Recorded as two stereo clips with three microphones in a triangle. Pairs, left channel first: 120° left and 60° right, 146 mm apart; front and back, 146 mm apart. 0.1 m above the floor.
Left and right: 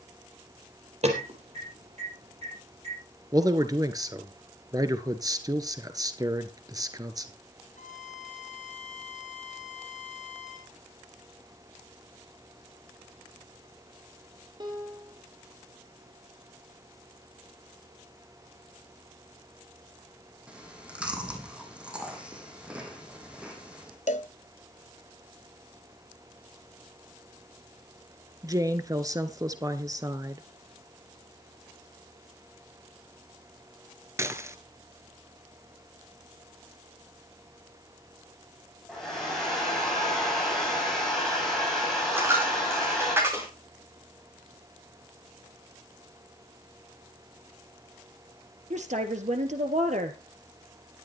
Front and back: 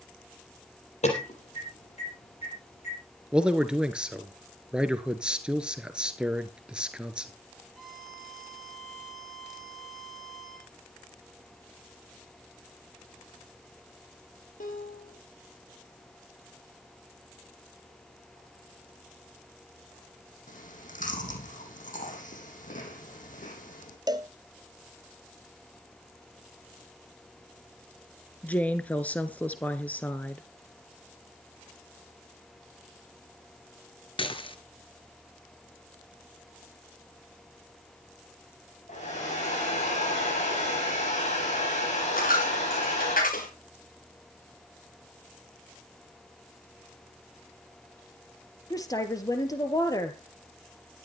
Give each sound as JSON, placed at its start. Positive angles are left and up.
{"t": 1.0, "sound": "an alarm", "azimuth_deg": -30, "distance_m": 4.0}
{"t": 3.3, "sound": "a man speaking", "azimuth_deg": -100, "distance_m": 1.4}
{"t": 7.8, "sound": "a violin", "azimuth_deg": 90, "distance_m": 7.5}
{"t": 14.6, "sound": "a piano", "azimuth_deg": 0, "distance_m": 2.5}
{"t": 20.5, "sound": "chewing", "azimuth_deg": 20, "distance_m": 3.5}
{"t": 24.1, "sound": "a cowbell", "azimuth_deg": 125, "distance_m": 0.6}
{"t": 28.4, "sound": "a woman speaking", "azimuth_deg": -65, "distance_m": 1.1}
{"t": 34.2, "sound": "dishes clattering", "azimuth_deg": 0, "distance_m": 1.1}
{"t": 38.9, "sound": "a hair dryer", "azimuth_deg": 35, "distance_m": 7.0}
{"t": 42.2, "sound": "a dropped coin", "azimuth_deg": 15, "distance_m": 6.5}
{"t": 48.7, "sound": "a woman speaking", "azimuth_deg": -60, "distance_m": 1.9}